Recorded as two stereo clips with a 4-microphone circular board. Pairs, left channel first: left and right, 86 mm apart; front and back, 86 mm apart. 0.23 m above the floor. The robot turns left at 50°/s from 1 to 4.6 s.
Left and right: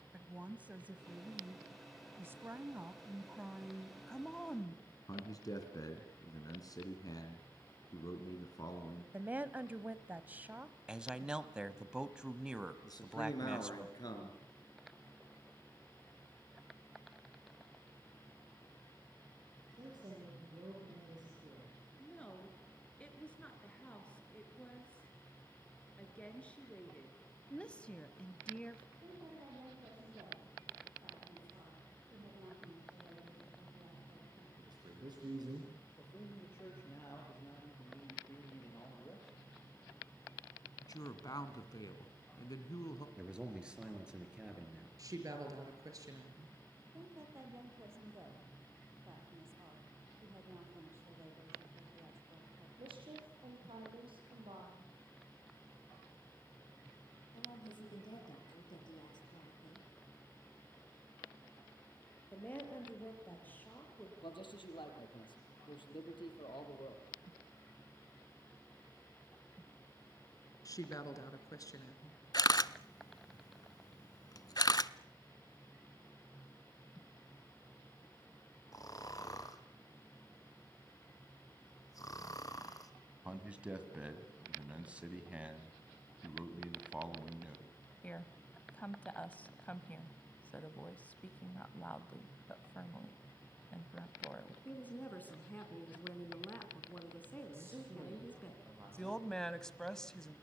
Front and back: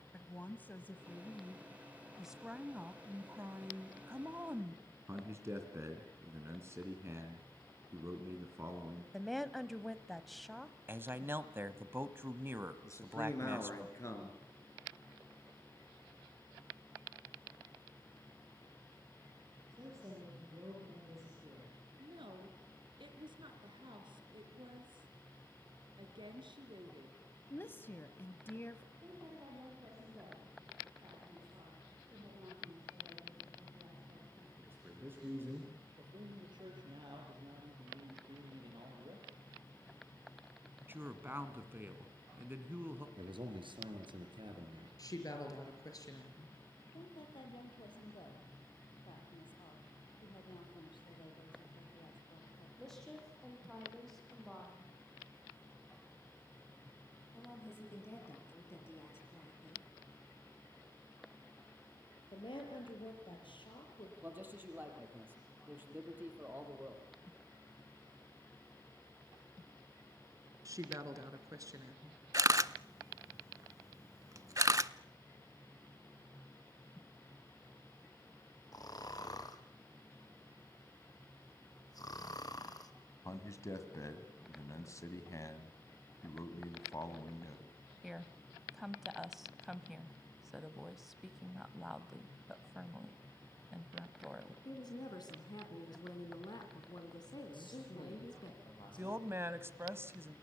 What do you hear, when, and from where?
0.1 s a woman speaking: 40° right, 1.0 m; by 4.8 s 140° left, 1.0 m
5.1 s a man speaking: 125° left, 2.5 m
9.1 s a woman speaking: 90° right, 1.0 m
10.9 s a man speaking: 160° right, 1.2 m
12.8 s a man speaking: 55° left, 3.5 m
19.7 s a woman speaking: 130° right, 7.5 m
22.0 s a woman speaking: 165° left, 4 m
27.5 s a woman speaking: 30° left, 1.0 m
29.0 s a woman speaking: 130° right, 9 m
34.6 s a man speaking: 120° right, 3.5 m
36.0 s a man speaking: 155° left, 4.5 m
40.8 s a woman speaking: 120° left, 2.0 m
43.2 s a man speaking: 170° right, 4 m
45.0 s a woman speaking: 45° right, 4.5 m
46.9 s a woman speaking: 30° right, 5.5 m
52.8 s a woman speaking: 85° right, 9 m
57.3 s a woman speaking: 60° left, 5 m
62.3 s a woman speaking: 20° left, 6.5 m
64.2 s a man speaking: 110° left, 5.5 m
70.7 s a woman speaking: 135° left, 2.5 m
72.3 s a camera shutter: 130° left, 0.5 m
78.7 s snoring: 45° left, 1.7 m
83.2 s a man speaking: 20° right, 1.9 m
88.0 s a woman speaking: 100° left, 1.0 m
94.7 s a woman speaking: 25° left, 2.5 m
97.5 s a man speaking: 25° right, 9.5 m
99.0 s a woman speaking: 165° left, 1.2 m